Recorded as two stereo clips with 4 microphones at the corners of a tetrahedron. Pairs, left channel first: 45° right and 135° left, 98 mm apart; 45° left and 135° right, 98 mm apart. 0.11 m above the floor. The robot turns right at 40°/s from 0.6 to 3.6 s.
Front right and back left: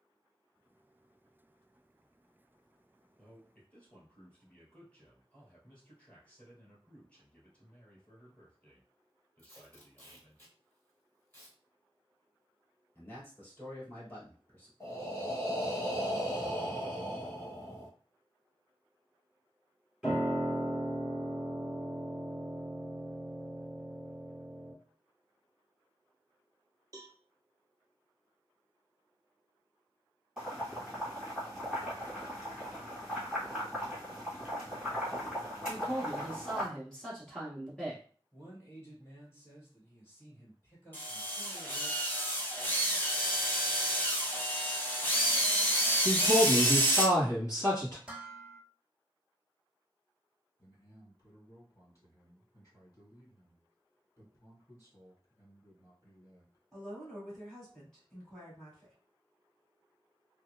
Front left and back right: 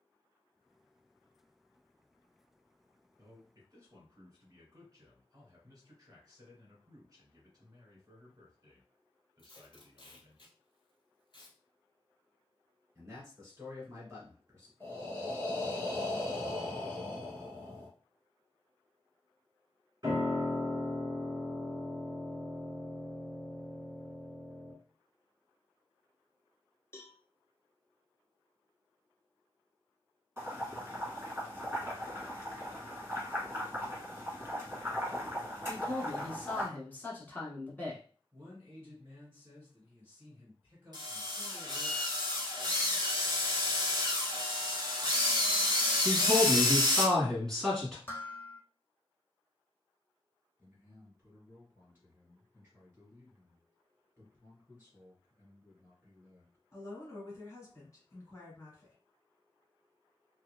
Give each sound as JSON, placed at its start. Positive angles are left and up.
{"t": 3.2, "sound": "a man speaking", "azimuth_deg": -130, "distance_m": 1.7}
{"t": 9.4, "sound": "tape being pulled", "azimuth_deg": 25, "distance_m": 1.0}
{"t": 12.9, "sound": "a man speaking", "azimuth_deg": -95, "distance_m": 1.6}
{"t": 14.8, "sound": "breathing", "azimuth_deg": -10, "distance_m": 1.3}
{"t": 20.0, "sound": "a piano", "azimuth_deg": -145, "distance_m": 1.8}
{"t": 26.9, "sound": "a cowbell", "azimuth_deg": 100, "distance_m": 0.5}
{"t": 30.4, "sound": "boiling", "azimuth_deg": -155, "distance_m": 1.4}
{"t": 35.7, "sound": "a man speaking", "azimuth_deg": 20, "distance_m": 1.1}
{"t": 38.3, "sound": "a man speaking", "azimuth_deg": -80, "distance_m": 2.0}
{"t": 40.9, "sound": "a drill", "azimuth_deg": -110, "distance_m": 0.8}
{"t": 46.0, "sound": "a man speaking", "azimuth_deg": -35, "distance_m": 1.7}
{"t": 48.1, "sound": "dishes clattering", "azimuth_deg": 75, "distance_m": 0.8}
{"t": 50.6, "sound": "a man speaking", "azimuth_deg": -80, "distance_m": 2.0}
{"t": 56.7, "sound": "a woman speaking", "azimuth_deg": 30, "distance_m": 1.6}